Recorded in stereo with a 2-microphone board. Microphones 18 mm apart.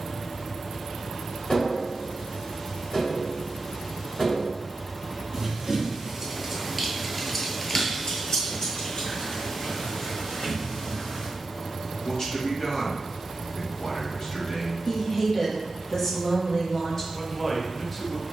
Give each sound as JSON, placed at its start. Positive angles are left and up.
{"t": 1.5, "sound": "tapping", "side_deg": 65, "distance_m": 1.9}
{"t": 5.3, "sound": "running footsteps", "side_deg": -40, "distance_m": 1.4}
{"t": 12.1, "sound": "a man speaking", "side_deg": 45, "distance_m": 1.2}
{"t": 14.9, "sound": "a woman speaking", "side_deg": 30, "distance_m": 1.0}
{"t": 17.1, "sound": "a man speaking", "side_deg": 15, "distance_m": 0.9}